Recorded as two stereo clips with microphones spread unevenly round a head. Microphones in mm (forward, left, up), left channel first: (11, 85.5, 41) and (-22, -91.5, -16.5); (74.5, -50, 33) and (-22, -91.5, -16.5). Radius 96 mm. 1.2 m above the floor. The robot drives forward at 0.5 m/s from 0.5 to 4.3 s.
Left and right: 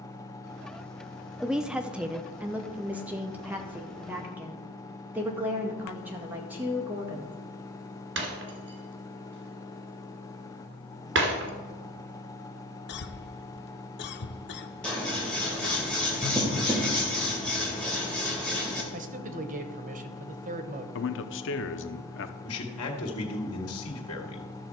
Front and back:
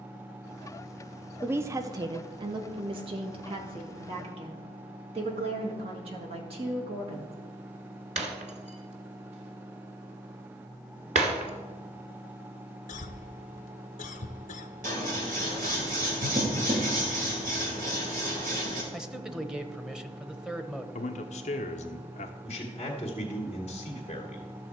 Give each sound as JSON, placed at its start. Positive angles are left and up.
{"t": 1.4, "sound": "a woman speaking", "azimuth_deg": -165, "distance_m": 0.6}
{"t": 8.2, "sound": "breaking glass", "azimuth_deg": -135, "distance_m": 2.0}
{"t": 12.9, "sound": "a cough", "azimuth_deg": 45, "distance_m": 0.8}
{"t": 14.8, "sound": "scissors", "azimuth_deg": 160, "distance_m": 2.0}
{"t": 18.9, "sound": "a man speaking", "azimuth_deg": -90, "distance_m": 1.0}
{"t": 20.9, "sound": "a man speaking", "azimuth_deg": 65, "distance_m": 0.8}
{"t": 22.4, "sound": "a man speaking", "azimuth_deg": 85, "distance_m": 2.0}